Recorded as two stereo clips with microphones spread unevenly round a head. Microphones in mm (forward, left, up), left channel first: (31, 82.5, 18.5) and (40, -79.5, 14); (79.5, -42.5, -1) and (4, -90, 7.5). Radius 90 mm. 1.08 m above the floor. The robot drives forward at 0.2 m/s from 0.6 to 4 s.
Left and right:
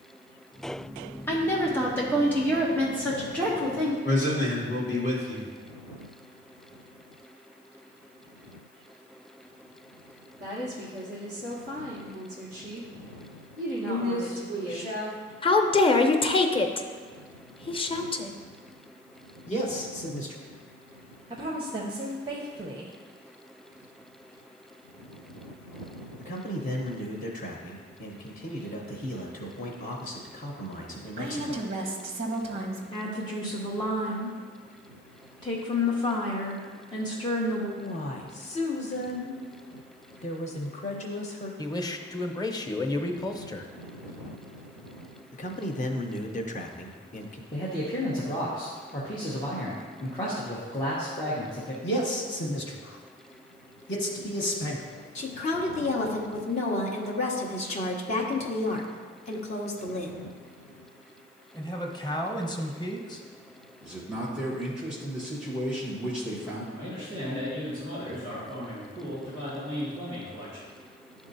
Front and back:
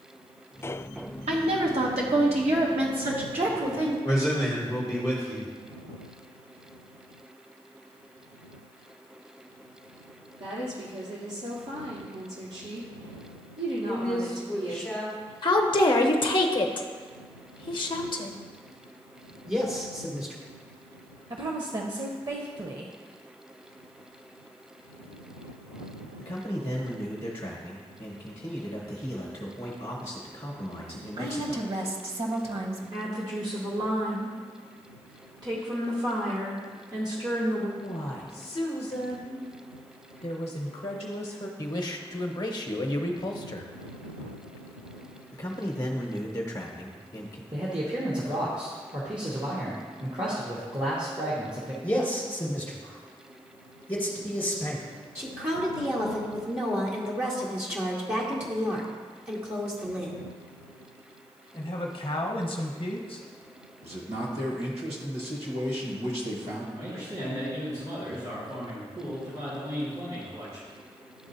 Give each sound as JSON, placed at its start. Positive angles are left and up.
{"t": 1.3, "sound": "a woman speaking", "azimuth_deg": 170, "distance_m": 0.6}
{"t": 4.0, "sound": "a man speaking", "azimuth_deg": 140, "distance_m": 2.5}
{"t": 10.4, "sound": "a woman speaking", "azimuth_deg": -140, "distance_m": 2.5}
{"t": 13.8, "sound": "a woman speaking", "azimuth_deg": 115, "distance_m": 2.0}
{"t": 15.4, "sound": "a woman speaking", "azimuth_deg": 40, "distance_m": 0.6}
{"t": 19.5, "sound": "a man speaking", "azimuth_deg": 130, "distance_m": 1.0}
{"t": 21.3, "sound": "a woman speaking", "azimuth_deg": -135, "distance_m": 0.6}
{"t": 26.2, "sound": "a man speaking", "azimuth_deg": 75, "distance_m": 0.8}
{"t": 31.2, "sound": "a woman speaking", "azimuth_deg": -140, "distance_m": 0.9}
{"t": 32.9, "sound": "a woman speaking", "azimuth_deg": 155, "distance_m": 0.7}
{"t": 37.8, "sound": "a woman speaking", "azimuth_deg": 50, "distance_m": 0.7}
{"t": 41.6, "sound": "a man speaking", "azimuth_deg": 30, "distance_m": 0.6}
{"t": 45.3, "sound": "a man speaking", "azimuth_deg": 70, "distance_m": 0.7}
{"t": 47.5, "sound": "a man speaking", "azimuth_deg": 160, "distance_m": 0.8}
{"t": 51.8, "sound": "a man speaking", "azimuth_deg": 90, "distance_m": 1.3}
{"t": 55.1, "sound": "a woman speaking", "azimuth_deg": 140, "distance_m": 0.8}
{"t": 61.5, "sound": "a man speaking", "azimuth_deg": 30, "distance_m": 0.7}
{"t": 63.8, "sound": "a man speaking", "azimuth_deg": -170, "distance_m": 1.2}
{"t": 66.8, "sound": "a man speaking", "azimuth_deg": -150, "distance_m": 1.9}